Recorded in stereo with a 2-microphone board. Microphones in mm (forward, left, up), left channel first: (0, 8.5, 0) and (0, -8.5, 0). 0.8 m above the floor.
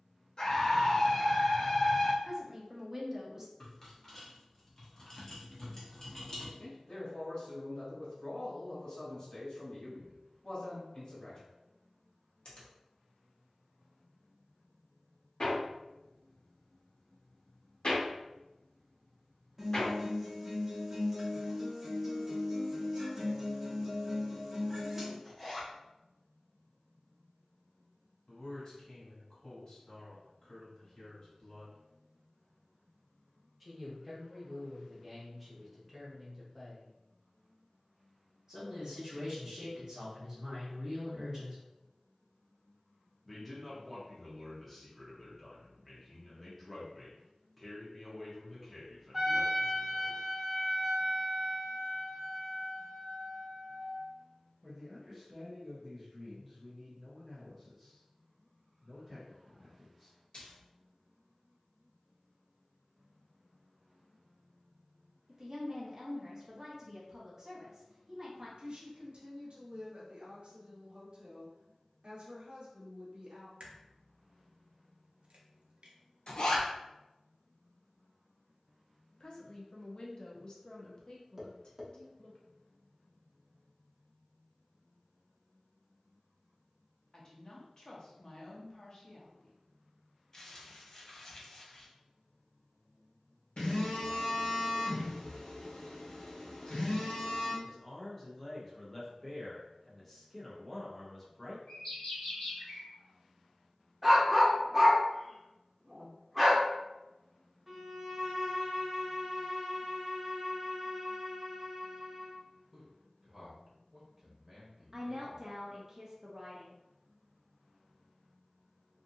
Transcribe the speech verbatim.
Presently, from a window was It therefore assumed that the withdrawal of the Southern states from the Union was an insurrection. The words came in a cold snarl that curdled the hearer's blood. She knew every move of the game she was determining to play. Suddenly the situation shaped itself in his mind, real and urgent. They did not want me to learn the secret of their diamond making, and they drugged me, carried me away from the cave, and left me, you know. For the understanding of these dreams, we need no analysis, no technical methods. If the young man in Elmhurst would like to be of public service, he might find... She should continue to live at the Occidental Hotel, as her husband would be out... Presently, from a window was thrown a plateful of tempting-looking... I do not trust my own partiality. His arms and legs were left bare, and the skin of one arm was bright. Good God, what can man be? I knelt down and kissed the writing.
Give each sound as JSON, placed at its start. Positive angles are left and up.
{"t": 0.4, "sound": "a scream", "side_deg": 40, "distance_m": 0.6}
{"t": 2.2, "sound": "a woman speaking", "side_deg": -25, "distance_m": 0.7}
{"t": 3.6, "sound": "a rattle", "side_deg": 25, "distance_m": 0.9}
{"t": 6.6, "sound": "a man speaking", "side_deg": 40, "distance_m": 1.5}
{"t": 12.4, "sound": "a finger snap", "side_deg": 55, "distance_m": 0.9}
{"t": 15.4, "sound": "hammering", "side_deg": 45, "distance_m": 0.8}
{"t": 19.6, "sound": "a guitar", "side_deg": -15, "distance_m": 1.4}
{"t": 25.2, "sound": "a zipper", "side_deg": 15, "distance_m": 1.2}
{"t": 28.3, "sound": "a man speaking", "side_deg": 35, "distance_m": 1.5}
{"t": 33.6, "sound": "a man speaking", "side_deg": -10, "distance_m": 1.0}
{"t": 38.5, "sound": "a man speaking", "side_deg": -25, "distance_m": 0.9}
{"t": 43.2, "sound": "a man speaking", "side_deg": 0, "distance_m": 0.8}
{"t": 49.1, "sound": "a trumpet", "side_deg": -20, "distance_m": 0.6}
{"t": 54.6, "sound": "a man speaking", "side_deg": -5, "distance_m": 0.8}
{"t": 60.3, "sound": "a splash", "side_deg": 60, "distance_m": 0.8}
{"t": 65.3, "sound": "a woman speaking", "side_deg": -25, "distance_m": 1.0}
{"t": 68.6, "sound": "a woman speaking", "side_deg": -60, "distance_m": 1.0}
{"t": 73.6, "sound": "a crack", "side_deg": -70, "distance_m": 0.5}
{"t": 76.3, "sound": "a zipper", "side_deg": 60, "distance_m": 0.6}
{"t": 79.2, "sound": "a woman speaking", "side_deg": 40, "distance_m": 0.6}
{"t": 81.4, "sound": "tapping", "side_deg": -20, "distance_m": 0.6}
{"t": 87.1, "sound": "a woman speaking", "side_deg": 35, "distance_m": 0.8}
{"t": 90.3, "sound": "crumpling", "side_deg": 35, "distance_m": 0.8}
{"t": 93.6, "sound": "a phone buzzing", "side_deg": 75, "distance_m": 1.0}
{"t": 97.6, "sound": "a man speaking", "side_deg": 10, "distance_m": 0.8}
{"t": 101.7, "sound": "a bird", "side_deg": 60, "distance_m": 1.8}
{"t": 104.0, "sound": "a dog barking", "side_deg": 0, "distance_m": 0.7}
{"t": 107.7, "sound": "a violin", "side_deg": -10, "distance_m": 0.7}
{"t": 112.7, "sound": "a man speaking", "side_deg": -10, "distance_m": 0.8}
{"t": 114.9, "sound": "a woman speaking", "side_deg": -25, "distance_m": 0.5}